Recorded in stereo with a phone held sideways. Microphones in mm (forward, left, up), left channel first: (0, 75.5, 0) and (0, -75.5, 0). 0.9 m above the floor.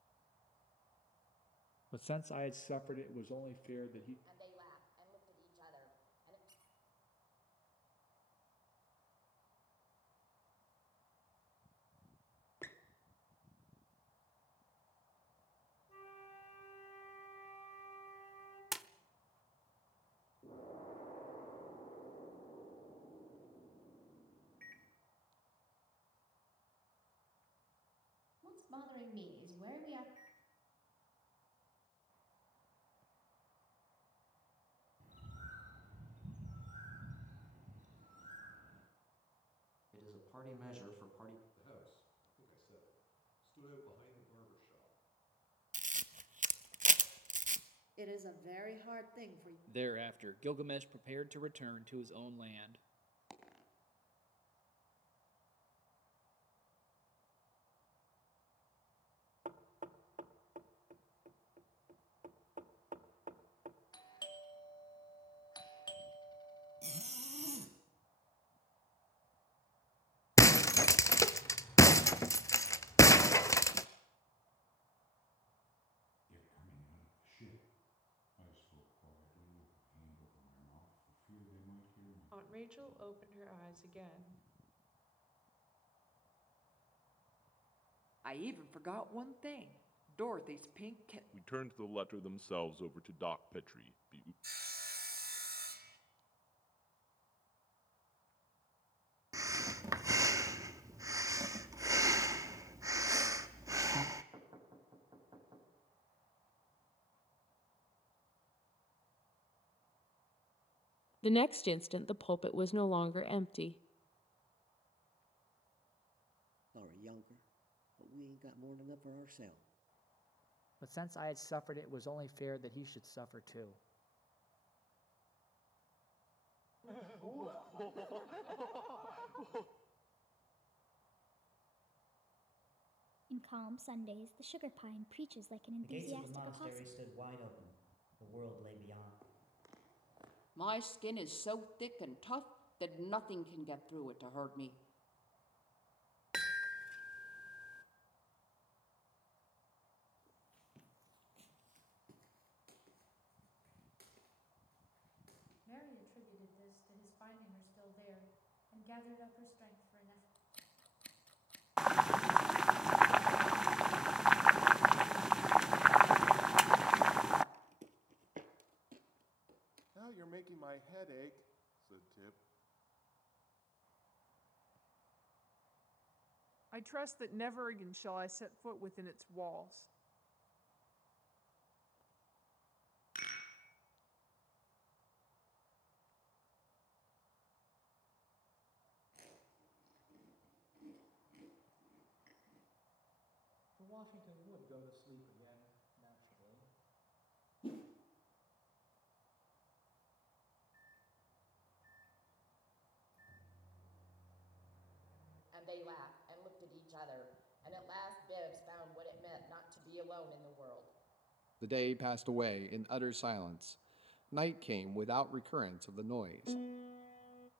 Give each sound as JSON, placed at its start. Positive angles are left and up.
{"t": 1.9, "sound": "a man speaking", "side_deg": 30, "distance_m": 0.6}
{"t": 4.2, "sound": "a woman speaking", "side_deg": -30, "distance_m": 5.0}
{"t": 6.5, "sound": "a squeak", "side_deg": -25, "distance_m": 5.5}
{"t": 12.6, "sound": "a squeak", "side_deg": 15, "distance_m": 1.4}
{"t": 15.9, "sound": "a flute", "side_deg": 40, "distance_m": 7.0}
{"t": 18.7, "sound": "a splash", "side_deg": 0, "distance_m": 1.0}
{"t": 20.4, "sound": "an explosion", "side_deg": 45, "distance_m": 8.5}
{"t": 24.6, "sound": "a microwave", "side_deg": -70, "distance_m": 3.0}
{"t": 28.4, "sound": "a woman speaking", "side_deg": -30, "distance_m": 6.0}
{"t": 30.2, "sound": "a microwave", "side_deg": 45, "distance_m": 4.5}
{"t": 35.0, "sound": "a bird", "side_deg": -50, "distance_m": 8.0}
{"t": 39.9, "sound": "a man speaking", "side_deg": -5, "distance_m": 7.5}
{"t": 41.6, "sound": "a man speaking", "side_deg": 35, "distance_m": 9.0}
{"t": 45.7, "sound": "a camera shutter", "side_deg": -55, "distance_m": 1.1}
{"t": 48.0, "sound": "a woman speaking", "side_deg": -65, "distance_m": 3.0}
{"t": 49.7, "sound": "a man speaking", "side_deg": -50, "distance_m": 0.7}
{"t": 53.3, "sound": "a dropped coin", "side_deg": 0, "distance_m": 2.5}
{"t": 59.5, "sound": "knocking", "side_deg": -55, "distance_m": 1.2}
{"t": 63.9, "sound": "a doorbell", "side_deg": 25, "distance_m": 2.5}
{"t": 66.8, "sound": "a zipper", "side_deg": -45, "distance_m": 2.5}
{"t": 70.4, "sound": "breaking glass", "side_deg": 20, "distance_m": 0.9}
{"t": 76.3, "sound": "a man speaking", "side_deg": 45, "distance_m": 6.0}
{"t": 82.3, "sound": "a woman speaking", "side_deg": -5, "distance_m": 3.5}
{"t": 88.2, "sound": "a woman speaking", "side_deg": -10, "distance_m": 1.8}
{"t": 91.3, "sound": "a man speaking", "side_deg": 5, "distance_m": 0.5}
{"t": 94.4, "sound": "sawing", "side_deg": -80, "distance_m": 2.0}
{"t": 99.3, "sound": "breathing", "side_deg": -20, "distance_m": 1.3}
{"t": 104.3, "sound": "knocking", "side_deg": -30, "distance_m": 5.0}
{"t": 111.2, "sound": "a woman speaking", "side_deg": 40, "distance_m": 0.6}
{"t": 116.7, "sound": "a man speaking", "side_deg": -60, "distance_m": 1.3}
{"t": 120.8, "sound": "a man speaking", "side_deg": 25, "distance_m": 0.7}
{"t": 126.8, "sound": "laughter", "side_deg": 0, "distance_m": 0.9}
{"t": 133.3, "sound": "a woman speaking", "side_deg": -40, "distance_m": 0.7}
{"t": 135.8, "sound": "a man speaking", "side_deg": -50, "distance_m": 4.5}
{"t": 139.2, "sound": "footsteps", "side_deg": -10, "distance_m": 4.0}
{"t": 140.6, "sound": "a woman speaking", "side_deg": 35, "distance_m": 1.6}
{"t": 146.3, "sound": "a chime", "side_deg": -5, "distance_m": 1.8}
{"t": 150.2, "sound": "footsteps", "side_deg": 25, "distance_m": 1.7}
{"t": 155.7, "sound": "a woman speaking", "side_deg": 15, "distance_m": 6.5}
{"t": 160.3, "sound": "scissors", "side_deg": 10, "distance_m": 2.5}
{"t": 161.8, "sound": "boiling", "side_deg": -5, "distance_m": 0.6}
{"t": 167.5, "sound": "footsteps", "side_deg": -45, "distance_m": 1.2}
{"t": 169.9, "sound": "a man speaking", "side_deg": -25, "distance_m": 1.5}
{"t": 176.7, "sound": "a woman speaking", "side_deg": -15, "distance_m": 0.6}
{"t": 183.2, "sound": "a rattle", "side_deg": 60, "distance_m": 3.5}
{"t": 189.1, "sound": "chewing", "side_deg": -85, "distance_m": 10.0}
{"t": 193.8, "sound": "a man speaking", "side_deg": -30, "distance_m": 6.0}
{"t": 197.6, "sound": "a whoosh", "side_deg": 35, "distance_m": 8.5}
{"t": 200.7, "sound": "a microwave", "side_deg": 70, "distance_m": 5.0}
{"t": 205.5, "sound": "a woman speaking", "side_deg": -25, "distance_m": 5.0}
{"t": 211.6, "sound": "a man speaking", "side_deg": -40, "distance_m": 0.6}
{"t": 216.5, "sound": "a piano", "side_deg": 50, "distance_m": 1.0}